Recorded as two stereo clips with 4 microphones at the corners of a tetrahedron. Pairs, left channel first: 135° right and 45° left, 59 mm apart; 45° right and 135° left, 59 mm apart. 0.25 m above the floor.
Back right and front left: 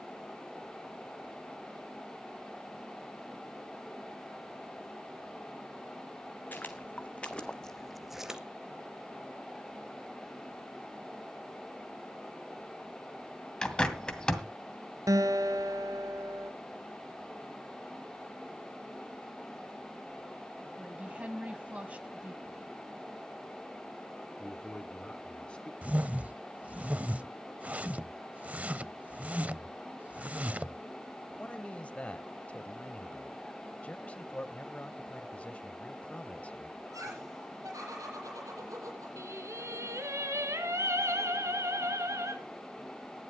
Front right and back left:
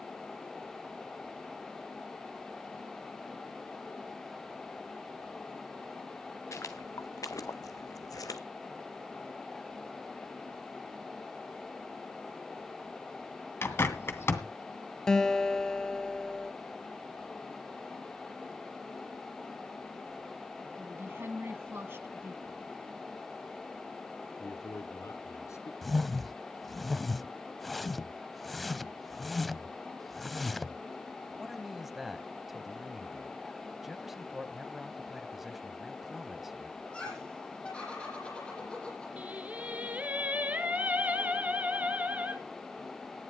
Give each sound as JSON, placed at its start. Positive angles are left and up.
{"t": 6.5, "sound": "footsteps", "azimuth_deg": -80, "distance_m": 1.5}
{"t": 13.6, "sound": "a bird", "azimuth_deg": -65, "distance_m": 2.0}
{"t": 15.1, "sound": "a guitar", "azimuth_deg": 35, "distance_m": 1.3}
{"t": 20.8, "sound": "a woman speaking", "azimuth_deg": 105, "distance_m": 1.5}
{"t": 24.4, "sound": "a man speaking", "azimuth_deg": -65, "distance_m": 2.5}
{"t": 25.8, "sound": "a whoosh", "azimuth_deg": 40, "distance_m": 0.6}
{"t": 31.3, "sound": "a man speaking", "azimuth_deg": -145, "distance_m": 1.1}
{"t": 36.8, "sound": "laughter", "azimuth_deg": 30, "distance_m": 8.5}
{"t": 39.2, "sound": "singing", "azimuth_deg": 70, "distance_m": 2.5}